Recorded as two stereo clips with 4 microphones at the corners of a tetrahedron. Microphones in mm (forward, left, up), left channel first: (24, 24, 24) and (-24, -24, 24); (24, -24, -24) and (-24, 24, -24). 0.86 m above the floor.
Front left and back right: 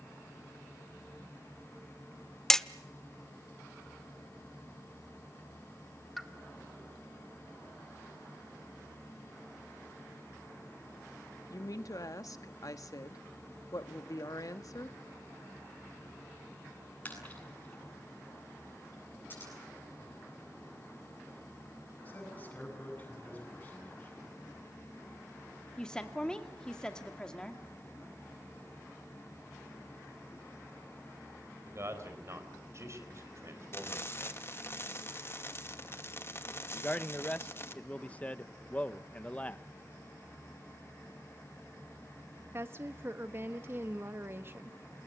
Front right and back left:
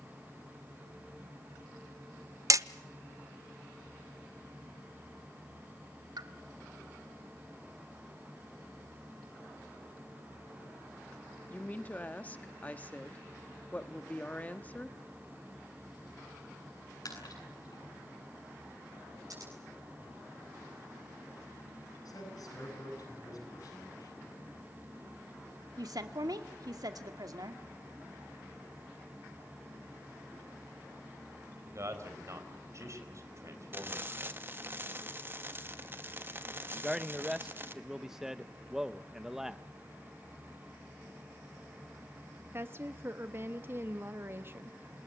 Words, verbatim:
You mean to ask, I said, what will be our answer? You sent for me? He said to the prisoner. Gods are not magicians who transform. Regarding the rest, it will be said, woe and alas. As for urbanity and moderation.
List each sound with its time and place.
2.5 s hammering: 125° left, 0.6 m
6.2 s a pop: 135° left, 1.7 m
11.5 s a woman speaking: 20° left, 1.4 m
17.1 s a splash: 25° right, 8.5 m
19.3 s scissors: 105° left, 7.5 m
22.1 s a man speaking: 20° right, 9 m
25.8 s a woman speaking: 120° left, 2.0 m
31.7 s a man speaking: straight behind, 4 m
33.7 s frying: 90° left, 1.3 m
36.7 s a man speaking: 70° left, 0.8 m
42.5 s a woman speaking: straight behind, 1.3 m